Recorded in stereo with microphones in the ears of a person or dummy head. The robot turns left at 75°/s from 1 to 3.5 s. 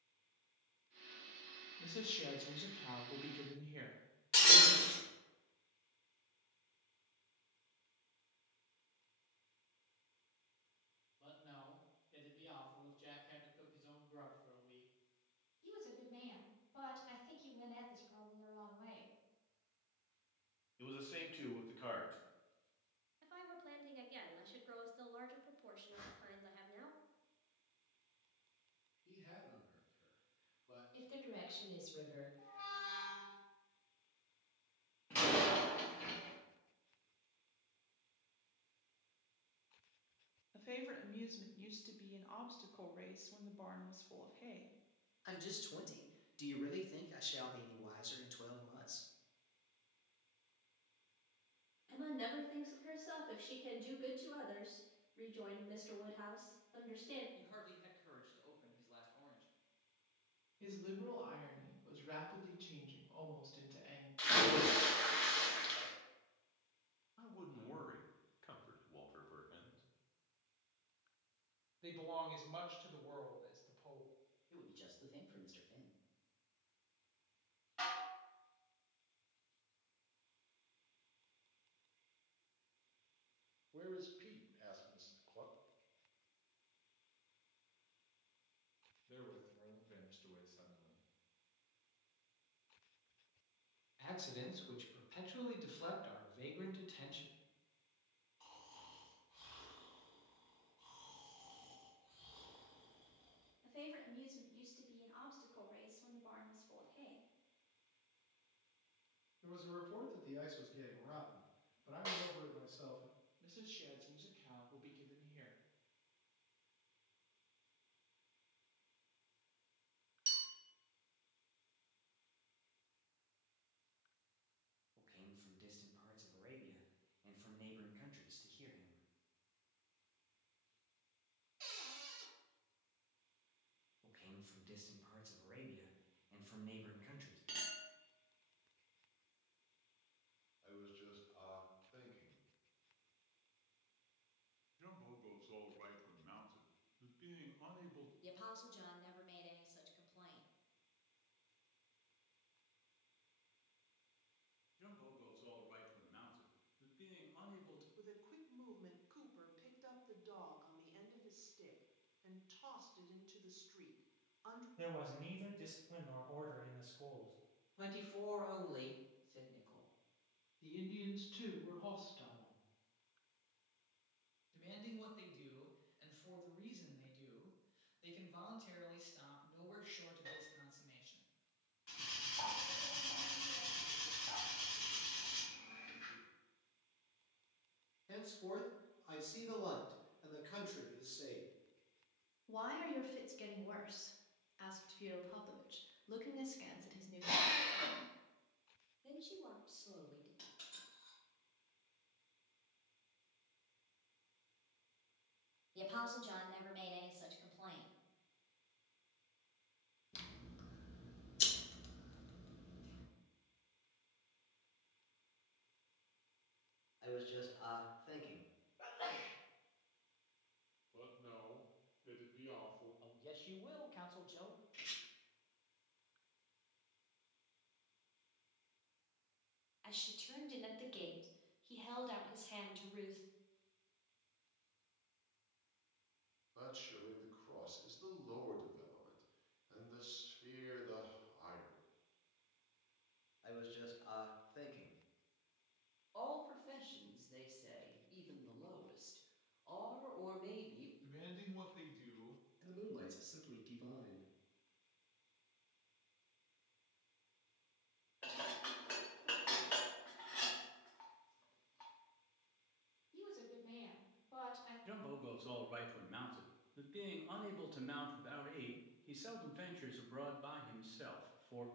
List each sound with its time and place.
1.8 s a woman speaking: 105° left, 0.5 m; by 4.0 s 25° right, 0.5 m
4.3 s breaking glass: 35° left (ahead or behind), 1.4 m
11.2 s a man speaking: 35° left (ahead or behind), 1.3 m
15.6 s a woman speaking: 75° left (ahead or behind), 1.8 m
20.8 s a man speaking: 15° left (ahead or behind), 0.7 m
23.2 s a woman speaking: 45° right (ahead or behind), 0.6 m
25.9 s a whoosh: 25° left (ahead or behind), 0.8 m
29.1 s a man speaking: 75° left (ahead or behind), 1.2 m
30.9 s a woman speaking: 85° left, 1.5 m
32.4 s a squeak: 60° left (ahead or behind), 0.8 m
35.1 s a door slam: 15° left (ahead or behind), 0.9 m
40.5 s a woman speaking: 10° left (ahead or behind), 0.5 m
45.2 s a man speaking: 60° left (ahead or behind), 0.6 m
51.9 s a woman speaking: 40° left (ahead or behind), 1.5 m
57.3 s a man speaking: 65° left (ahead or behind), 1.4 m
60.6 s a woman speaking: 30° left (ahead or behind), 1.9 m
64.2 s a splash: 10° left (ahead or behind), 0.6 m
67.2 s a man speaking: 20° left (ahead or behind), 0.6 m
71.8 s a woman speaking: 25° right (ahead or behind), 0.7 m
74.5 s a man speaking: 35° left (ahead or behind), 1.6 m
77.8 s dishes clattering: 5° left (ahead or behind), 0.7 m
83.7 s a man speaking: 35° right (ahead or behind), 0.6 m
89.1 s a man speaking: 45° left (ahead or behind), 0.8 m
94.0 s a man speaking: 55° left (ahead or behind), 1.0 m
98.4 s snoring: 20° left (ahead or behind), 1.8 m
103.6 s a woman speaking: 50° left (ahead or behind), 1.6 m
109.4 s a man speaking: 80° left, 1.7 m
112.0 s a snare drum: 15° right (ahead or behind), 0.8 m
113.4 s a woman speaking: 35° right (ahead or behind), 0.5 m
120.3 s a bell: 30° right (ahead or behind), 0.8 m
125.0 s a man speaking: 15° right (ahead or behind), 0.8 m
131.6 s a cupboard door: 50° right (ahead or behind), 0.8 m
134.0 s a man speaking: 10° right (ahead or behind), 0.9 m
137.5 s a clink: 25° right (ahead or behind), 0.6 m
140.6 s a man speaking: 5° left (ahead or behind), 1.3 m
144.8 s a man speaking: 50° right (ahead or behind), 0.5 m
148.2 s a woman speaking: 60° left (ahead or behind), 0.7 m
154.8 s a man speaking: 70° left (ahead or behind), 0.8 m
158.0 s a woman speaking: 60° right (ahead or behind), 0.6 m
164.8 s a man speaking: 30° right (ahead or behind), 0.7 m
167.8 s a woman speaking: 60° left (ahead or behind), 1.4 m
170.6 s a woman speaking: 75° left (ahead or behind), 0.8 m
174.5 s a man speaking: 35° left (ahead or behind), 1.3 m
180.2 s a piano: 15° right (ahead or behind), 1.0 m
181.9 s cutlery clinking: 35° left (ahead or behind), 0.9 m
188.1 s a man speaking: 35° left (ahead or behind), 1.1 m
192.5 s a woman speaking: 50° left (ahead or behind), 0.6 m
197.2 s a drill: 60° left (ahead or behind), 1.4 m
199.0 s a woman speaking: 5° right (ahead or behind), 0.9 m
200.4 s a dropped coin: 35° left (ahead or behind), 1.6 m
205.8 s a woman speaking: 30° right (ahead or behind), 1.1 m
210.1 s scissors: 35° left (ahead or behind), 0.7 m
217.0 s a man speaking: 75° left (ahead or behind), 1.2 m
218.8 s a sneeze: 30° left (ahead or behind), 0.8 m
220.9 s a man speaking: 30° left (ahead or behind), 1.5 m
223.0 s a man speaking: 20° left (ahead or behind), 0.6 m
224.7 s chopping: 65° left (ahead or behind), 1.4 m
229.8 s a woman speaking: 5° left (ahead or behind), 0.9 m
236.6 s a man speaking: 70° right (ahead or behind), 0.9 m
243.4 s a man speaking: 70° left (ahead or behind), 0.6 m
246.1 s a woman speaking: centre (ahead or behind), 0.8 m
251.0 s a man speaking: 85° left, 1.7 m
252.6 s a man speaking: 45° right (ahead or behind), 1.0 m
258.2 s dishes clattering: 15° left (ahead or behind), 0.6 m
263.1 s a woman speaking: 25° left (ahead or behind), 1.1 m
264.9 s a man speaking: 5° right (ahead or behind), 0.5 m